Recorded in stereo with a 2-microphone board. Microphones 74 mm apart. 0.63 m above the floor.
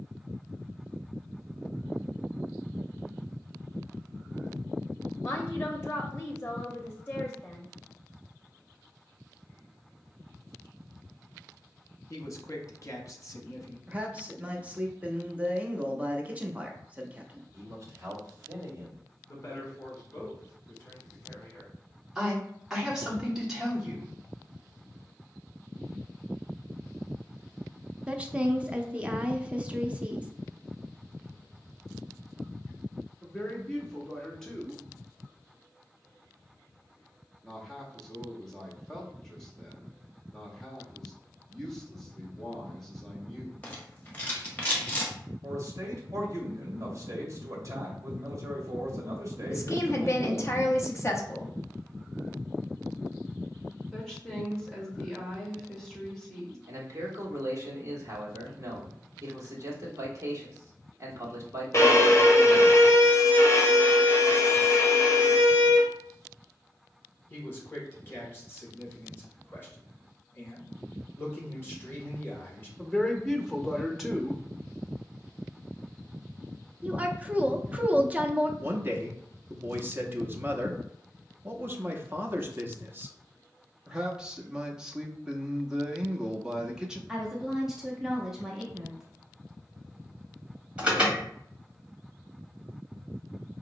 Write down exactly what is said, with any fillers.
Mind you don't drop leaves all over the stairs then. He was quick to catch the significant. Perhaps it might sleep in the ingle by the kitchen fire, said the captain. We must help Finnegan. The better for us both, returned the carrier. I, I have something to tell you. Such things as the eye of history sees. A very beautiful daughter, too. Not half as old as I felt just then, not half as uselessly wise as I knew. For a state or union of states to attack with military force another state... The scheme had been entirely successful. Such things as the eye of history sees. An empirical relation is, however, known. It was suggested by Tatius and published by He was quick to catch the significance of the question, and, looking him straight in the eyes, a very beautiful daughter, too. You are cruel, cruel, John Moore. One day, the boy said to his mother, "What was my father's business?" Perhaps it might sleep in the ingle by the kitchen. I was obliged to acknowledge my ignorance.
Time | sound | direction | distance
5.2 | a woman speaking | 30° left (ahead or behind) | 0.7 m
12.1 | a man speaking | 45° left (ahead or behind) | 0.9 m
13.9 | a man speaking | 20° right (ahead or behind) | 0.7 m
17.5 | a man speaking | 40° right (ahead or behind) | 2 m
19.2 | a woman speaking | 40° left (ahead or behind) | 1.4 m
22.1 | a woman speaking | 5° right (ahead or behind) | 1.7 m
28.1 | a woman speaking | 15° right (ahead or behind) | 0.5 m
33.2 | a man speaking | 10° left (ahead or behind) | 0.9 m
37.4 | a man speaking | 5° left (ahead or behind) | 1.1 m
43.6 | a rattle | 20° left (ahead or behind) | 1.2 m
45.4 | a man speaking | 45° right (ahead or behind) | 1.6 m
49.5 | a woman speaking | 40° left (ahead or behind) | 0.8 m
53.9 | a woman speaking | 5° left (ahead or behind) | 1.6 m
56.7 | a man speaking | 40° right (ahead or behind) | 1.5 m
61.7 | a violin | 40° left (ahead or behind) | 0.9 m
67.3 | a man speaking | 30° left (ahead or behind) | 2.5 m
72.8 | a man speaking | centre (ahead or behind) | 0.6 m
76.8 | a woman speaking | 20° right (ahead or behind) | 0.5 m
78.6 | a man speaking | 30° right (ahead or behind) | 0.8 m
83.9 | a man speaking | 10° right (ahead or behind) | 0.7 m
87.1 | a woman speaking | 5° right (ahead or behind) | 0.8 m
90.8 | an alarm | 15° right (ahead or behind) | 2.0 m